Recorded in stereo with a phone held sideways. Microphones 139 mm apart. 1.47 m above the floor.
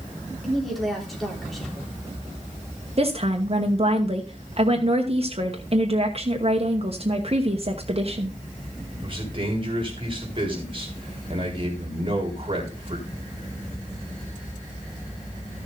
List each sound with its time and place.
0.4 s a woman speaking: centre (ahead or behind), 3.5 m
3.0 s a woman speaking: 45° right (ahead or behind), 1.1 m
9.0 s a man speaking: 40° right (ahead or behind), 4 m